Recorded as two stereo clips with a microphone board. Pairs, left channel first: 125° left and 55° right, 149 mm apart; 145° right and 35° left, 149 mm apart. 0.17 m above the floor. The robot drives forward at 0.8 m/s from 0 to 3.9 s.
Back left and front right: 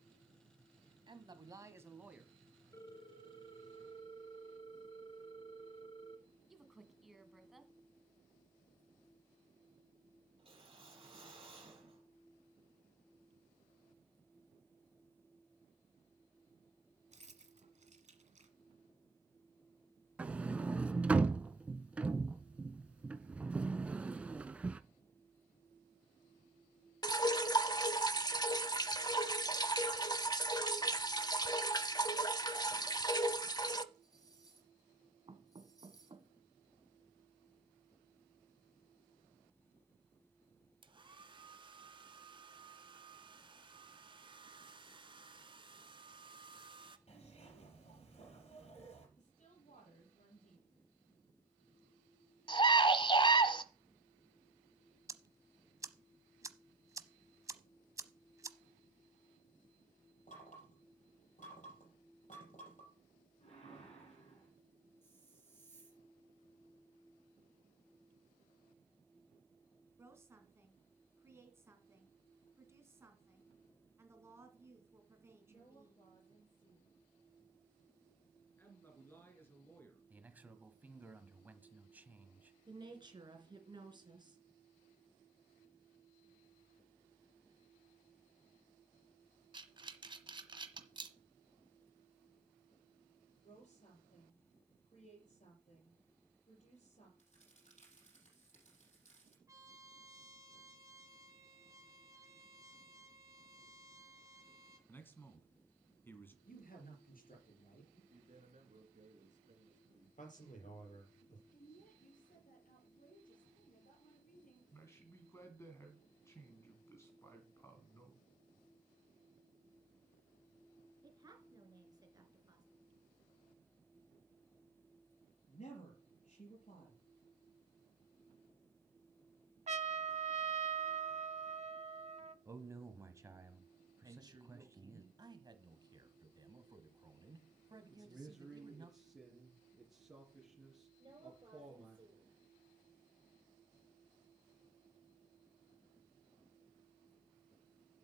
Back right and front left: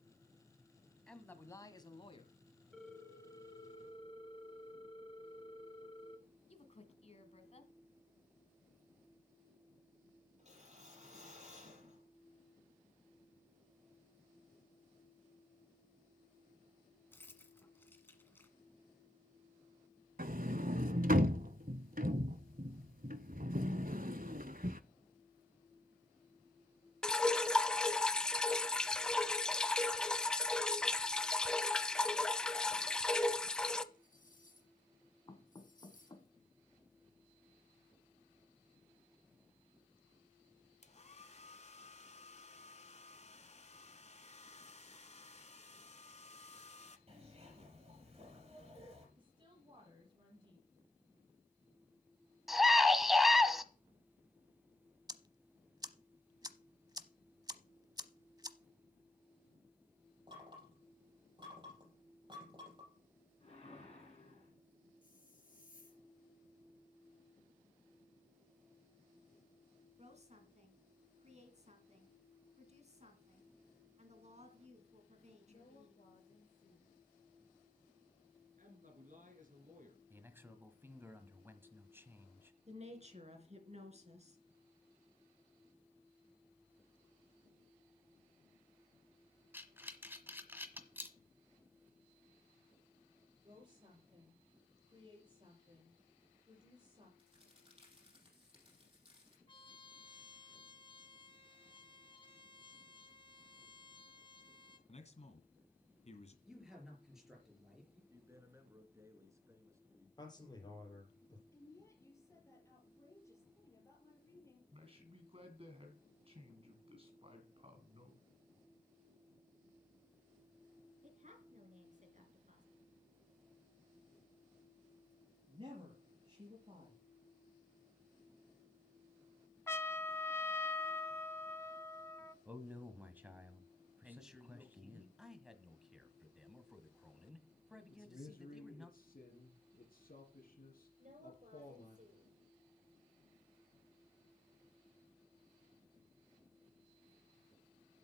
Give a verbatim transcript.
Ahmed Abulai is a lawyer. You have a quick ear, Bertha. Grow something, create something, produce something, and the law of youth will pervade your being. Ahmed Abulai is a lawyer. The inexorable finger underwent no change. The nature of hypnosis. Grow something, create something, produce something. Next moment, he was... You have not constructed life. You've been a member of Galen's famous group. Constantly, however. And yet you said that outrageous thing about my reading. I should be glad to have change of this five-pound note. It hath no name, said Doctor Foster. Never, she replied. Oh no, my child. For and such a question is, I had no care for them or for the Cronin, for I began it's to see that they were not sin, it's selfishness, no appalling.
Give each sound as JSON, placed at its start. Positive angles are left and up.
{"t": 1.1, "sound": "a man speaking", "azimuth_deg": -65, "distance_m": 1.3}
{"t": 2.7, "sound": "a ringtone", "azimuth_deg": 125, "distance_m": 0.8}
{"t": 6.5, "sound": "a woman speaking", "azimuth_deg": -145, "distance_m": 1.4}
{"t": 10.4, "sound": "a whoosh", "azimuth_deg": -5, "distance_m": 4.0}
{"t": 17.1, "sound": "keys jangling", "azimuth_deg": -75, "distance_m": 1.4}
{"t": 20.2, "sound": "a sliding door", "azimuth_deg": 25, "distance_m": 0.5}
{"t": 27.0, "sound": "dripping", "azimuth_deg": 135, "distance_m": 0.6}
{"t": 33.9, "sound": "cutlery clinking", "azimuth_deg": -170, "distance_m": 4.0}
{"t": 35.3, "sound": "knocking", "azimuth_deg": -95, "distance_m": 1.3}
{"t": 40.8, "sound": "a hair dryer", "azimuth_deg": -110, "distance_m": 0.9}
{"t": 47.1, "sound": "a zipper", "azimuth_deg": 80, "distance_m": 5.5}
{"t": 49.2, "sound": "a woman speaking", "azimuth_deg": 90, "distance_m": 5.5}
{"t": 52.5, "sound": "a scream", "azimuth_deg": 120, "distance_m": 1.2}
{"t": 55.1, "sound": "ticking", "azimuth_deg": -5, "distance_m": 0.8}
{"t": 60.3, "sound": "knocking", "azimuth_deg": 90, "distance_m": 5.0}
{"t": 63.4, "sound": "a whoosh", "azimuth_deg": 170, "distance_m": 5.5}
{"t": 65.0, "sound": "a hiss", "azimuth_deg": -160, "distance_m": 3.0}
{"t": 70.0, "sound": "a woman speaking", "azimuth_deg": 15, "distance_m": 2.5}
{"t": 75.5, "sound": "a woman speaking", "azimuth_deg": 180, "distance_m": 3.5}
{"t": 78.6, "sound": "a man speaking", "azimuth_deg": 50, "distance_m": 3.0}
{"t": 80.1, "sound": "a man speaking", "azimuth_deg": -5, "distance_m": 1.3}
{"t": 82.7, "sound": "a woman speaking", "azimuth_deg": 0, "distance_m": 3.0}
{"t": 89.5, "sound": "breathing", "azimuth_deg": -30, "distance_m": 1.4}
{"t": 93.4, "sound": "a woman speaking", "azimuth_deg": 85, "distance_m": 5.5}
{"t": 97.2, "sound": "a crack", "azimuth_deg": 85, "distance_m": 5.0}
{"t": 99.5, "sound": "a trumpet", "azimuth_deg": -110, "distance_m": 2.0}
{"t": 104.9, "sound": "a man speaking", "azimuth_deg": -165, "distance_m": 1.9}
{"t": 106.5, "sound": "a man speaking", "azimuth_deg": 120, "distance_m": 4.0}
{"t": 108.1, "sound": "a man speaking", "azimuth_deg": -35, "distance_m": 2.5}
{"t": 110.2, "sound": "a man speaking", "azimuth_deg": 155, "distance_m": 4.5}
{"t": 111.5, "sound": "a woman speaking", "azimuth_deg": 145, "distance_m": 4.5}
{"t": 114.7, "sound": "a man speaking", "azimuth_deg": 60, "distance_m": 2.0}
{"t": 121.0, "sound": "a woman speaking", "azimuth_deg": 5, "distance_m": 3.0}
{"t": 125.5, "sound": "a man speaking", "azimuth_deg": 85, "distance_m": 5.0}
{"t": 129.7, "sound": "a trumpet", "azimuth_deg": -75, "distance_m": 0.6}
{"t": 132.4, "sound": "a man speaking", "azimuth_deg": -25, "distance_m": 1.2}
{"t": 134.0, "sound": "a man speaking", "azimuth_deg": -50, "distance_m": 1.2}
{"t": 137.9, "sound": "a man speaking", "azimuth_deg": -145, "distance_m": 3.0}
{"t": 141.0, "sound": "a woman speaking", "azimuth_deg": 5, "distance_m": 4.5}